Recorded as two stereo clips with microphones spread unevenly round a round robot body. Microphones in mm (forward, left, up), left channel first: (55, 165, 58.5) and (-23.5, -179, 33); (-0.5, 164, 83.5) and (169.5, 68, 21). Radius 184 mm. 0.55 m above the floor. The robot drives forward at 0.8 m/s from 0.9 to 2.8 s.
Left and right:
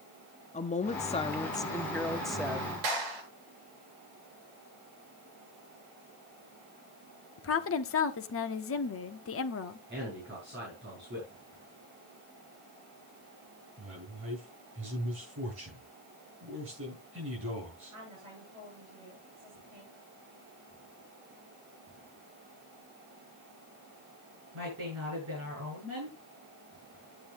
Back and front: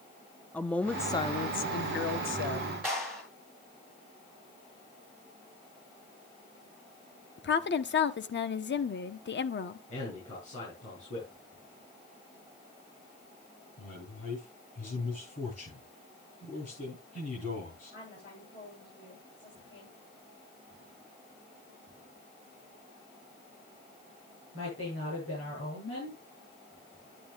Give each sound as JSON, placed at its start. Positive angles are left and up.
{"t": 0.5, "sound": "a woman speaking", "azimuth_deg": 30, "distance_m": 0.8}
{"t": 2.8, "sound": "a clap", "azimuth_deg": -115, "distance_m": 6.5}
{"t": 7.4, "sound": "a woman speaking", "azimuth_deg": 120, "distance_m": 1.1}
{"t": 9.9, "sound": "a man speaking", "azimuth_deg": -165, "distance_m": 6.0}
{"t": 13.8, "sound": "a man speaking", "azimuth_deg": -160, "distance_m": 10.0}
{"t": 17.9, "sound": "a woman speaking", "azimuth_deg": -150, "distance_m": 8.5}
{"t": 24.5, "sound": "a woman speaking", "azimuth_deg": -155, "distance_m": 7.5}